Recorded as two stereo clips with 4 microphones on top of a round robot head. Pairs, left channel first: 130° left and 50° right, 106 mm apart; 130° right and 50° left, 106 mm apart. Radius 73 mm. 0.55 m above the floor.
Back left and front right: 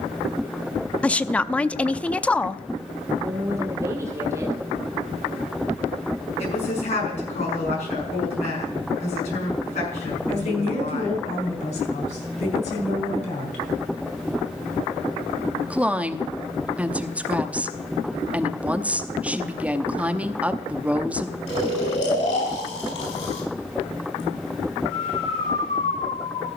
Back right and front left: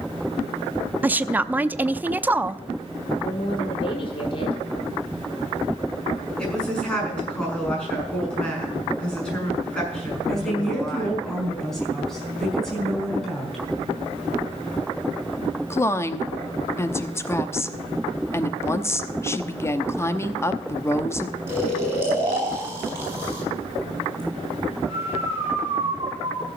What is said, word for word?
I should not mind anything at all. Only when the baby here did. It was his habit to call Elisha old man, as a term of affection. As they neared the old armor-house house, they could see no one about. Klein, answered Scraps, and at once she began climbing up the rows of...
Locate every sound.
1.0 s a woman speaking: 80° left, 0.6 m
3.2 s a woman speaking: 110° right, 2 m
6.4 s a woman speaking: 145° left, 6.5 m
10.3 s a woman speaking: 140° left, 5 m
15.7 s a woman speaking: 110° right, 0.9 m
21.5 s snoring: 115° left, 5.5 m